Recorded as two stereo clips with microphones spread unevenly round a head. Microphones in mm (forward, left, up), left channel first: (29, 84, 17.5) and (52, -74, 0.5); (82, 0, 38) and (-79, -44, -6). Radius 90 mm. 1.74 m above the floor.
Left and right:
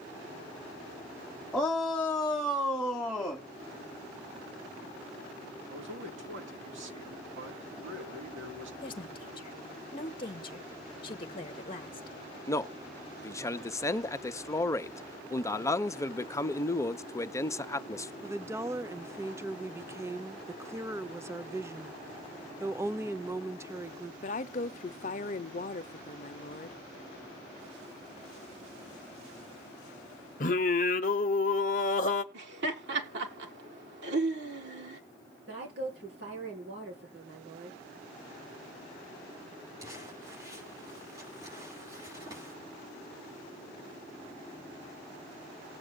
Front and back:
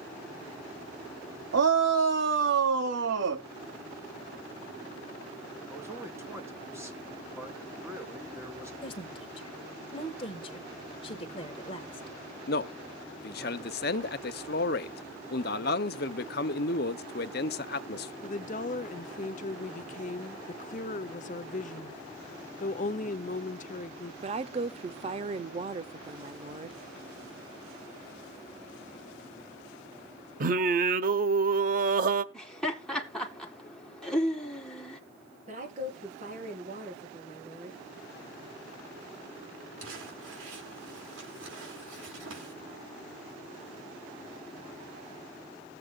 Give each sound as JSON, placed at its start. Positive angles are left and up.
{"t": 1.5, "sound": "a shout", "azimuth_deg": -175, "distance_m": 1.2}
{"t": 5.7, "sound": "a man speaking", "azimuth_deg": -90, "distance_m": 2.5}
{"t": 8.8, "sound": "a woman speaking", "azimuth_deg": 55, "distance_m": 1.0}
{"t": 12.5, "sound": "a man speaking", "azimuth_deg": 30, "distance_m": 0.8}
{"t": 18.2, "sound": "a woman speaking", "azimuth_deg": -5, "distance_m": 0.6}
{"t": 24.2, "sound": "a woman speaking", "azimuth_deg": 130, "distance_m": 0.5}
{"t": 30.4, "sound": "singing", "azimuth_deg": 145, "distance_m": 0.7}
{"t": 32.3, "sound": "laughter", "azimuth_deg": -70, "distance_m": 2.0}
{"t": 35.5, "sound": "a woman speaking", "azimuth_deg": -120, "distance_m": 4.0}
{"t": 39.8, "sound": "crumpling", "azimuth_deg": -155, "distance_m": 4.5}